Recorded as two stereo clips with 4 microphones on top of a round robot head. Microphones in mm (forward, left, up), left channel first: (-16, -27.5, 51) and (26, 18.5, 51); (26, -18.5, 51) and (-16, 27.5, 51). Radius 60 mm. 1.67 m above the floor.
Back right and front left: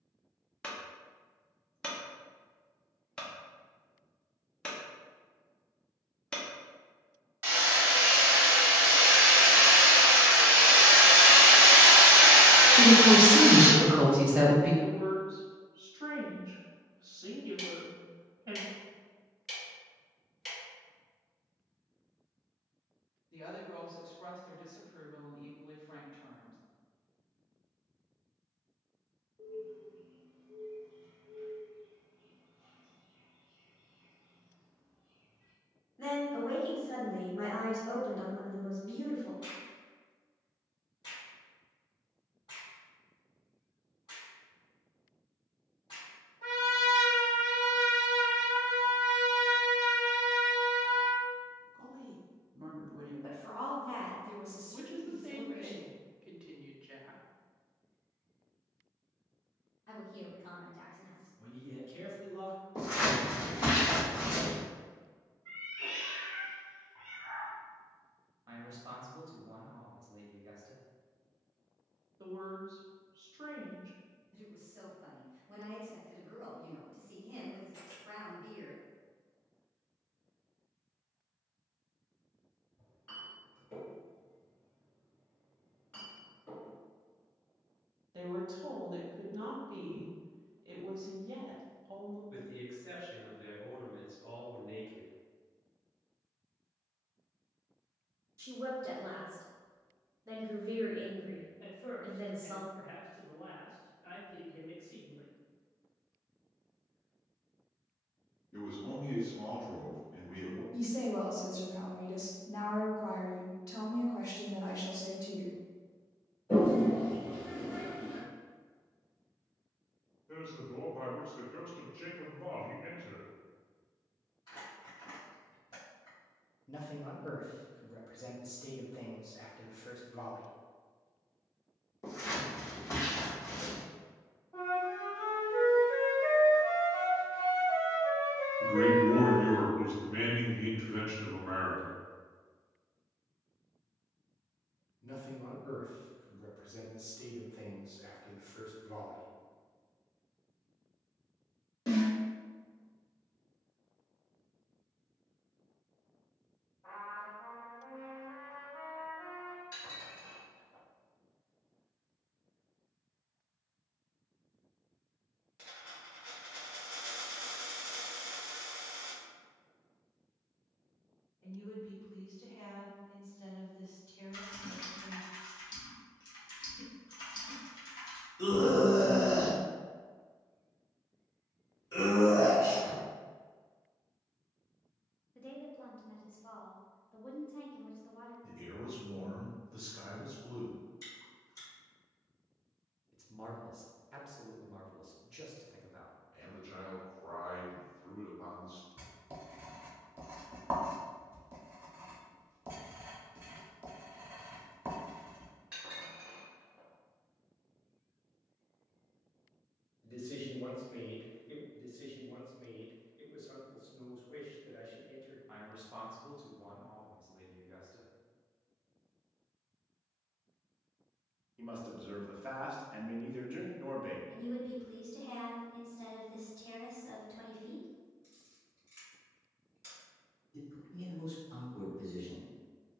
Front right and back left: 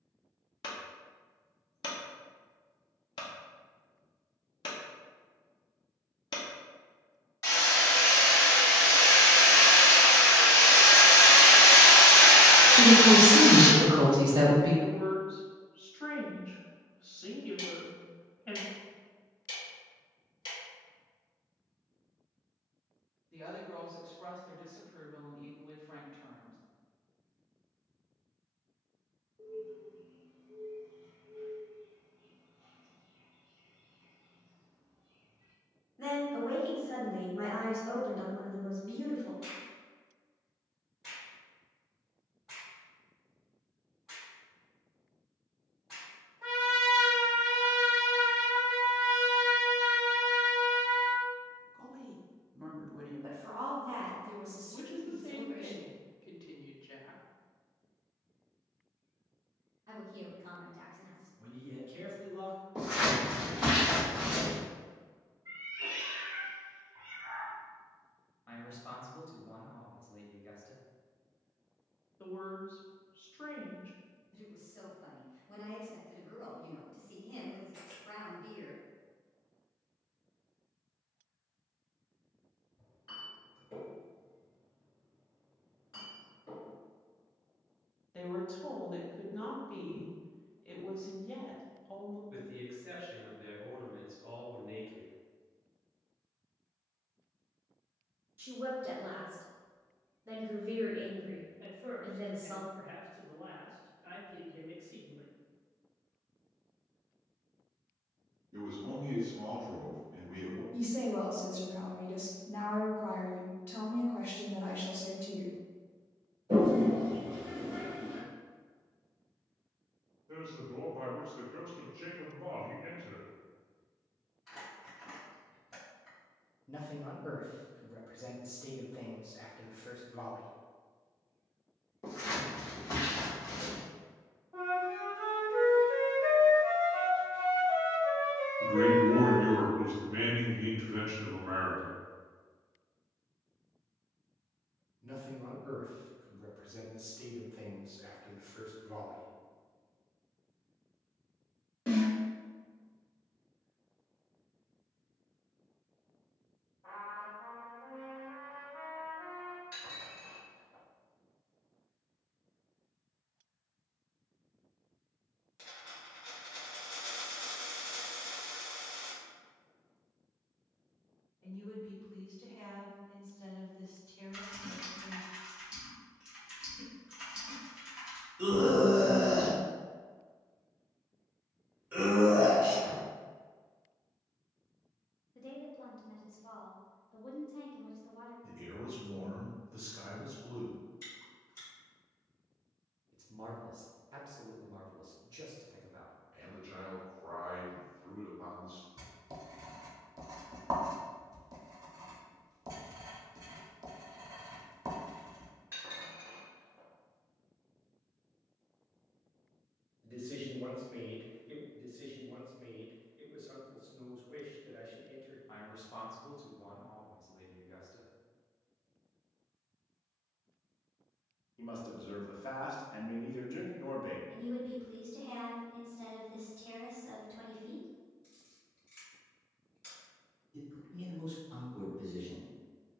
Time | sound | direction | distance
0.6 | a clunk | 55° right | 0.5 m
7.4 | hammering | 10° right | 1.2 m
12.7 | a woman speaking | 120° left | 0.8 m
14.8 | a woman speaking | 15° left | 0.8 m
17.6 | ticking | 45° right | 0.8 m
23.3 | a woman speaking | 120° right | 1.1 m
29.4 | a bird | 115° left | 0.9 m
36.0 | a woman speaking | 85° right | 1.2 m
39.4 | a crack | 140° right | 2.0 m
46.4 | a trumpet | 150° right | 1.8 m
51.7 | a woman speaking | 50° left | 0.6 m
53.2 | a woman speaking | straight behind | 0.7 m
54.7 | a woman speaking | 30° right | 0.6 m
59.9 | a woman speaking | 175° left | 1.1 m
61.4 | a man speaking | 165° right | 1.7 m
62.8 | scissors | 150° right | 1.4 m
65.5 | a cat meowing | 165° left | 1.4 m
68.5 | a man speaking | 15° left | 0.8 m
72.2 | a woman speaking | 15° left | 0.7 m
74.3 | a woman speaking | 10° right | 1.3 m
77.7 | a camera shutter | 125° right | 0.9 m
82.8 | a clink | 70° right | 1.9 m
88.1 | a woman speaking | 25° left | 0.7 m
92.3 | a man speaking | 155° right | 1.8 m
98.4 | a woman speaking | 85° left | 0.6 m
101.6 | a man speaking | straight behind | 1.4 m
108.5 | a man speaking | 160° left | 0.7 m
110.7 | a woman speaking | 100° right | 1.1 m
116.5 | a toilet flushing | 165° left | 1.6 m
120.3 | a man speaking | 155° left | 1.3 m
124.5 | crumpling | 135° right | 1.3 m
126.7 | a man speaking | 105° right | 0.6 m
132.0 | scissors | 90° right | 0.9 m
134.5 | a flute | straight behind | 1.0 m
138.6 | a man speaking | 175° left | 0.9 m
145.0 | a man speaking | 150° right | 1.7 m
151.9 | a snare drum | 110° right | 1.0 m
156.8 | a trumpet | 80° right | 1.8 m
159.7 | dishes clattering | 155° right | 2.0 m
165.6 | a dropped coin | 10° right | 1.1 m
171.4 | a woman speaking | 90° right | 1.3 m
174.3 | typing on a keyboard | 150° right | 0.7 m
178.4 | a scream | 155° right | 2.0 m
185.3 | a woman speaking | 70° right | 0.7 m
188.4 | a man speaking | 90° left | 0.6 m
191.0 | chewing | 95° right | 1.3 m
193.1 | a man speaking | 135° left | 0.6 m
196.3 | a man speaking | 155° right | 1.7 m
199.0 | writing | 105° left | 0.5 m
205.7 | dishes clattering | 110° left | 0.7 m
210.0 | a man speaking | 155° right | 1.7 m
211.7 | a man speaking | 155° right | 1.8 m
215.5 | a man speaking | 20° right | 0.6 m
221.6 | a man speaking | 25° right | 0.6 m
224.3 | a woman speaking | 155° right | 1.9 m
228.2 | a camera shutter | straight ahead | 1.7 m
230.5 | a man speaking | 160° right | 1.8 m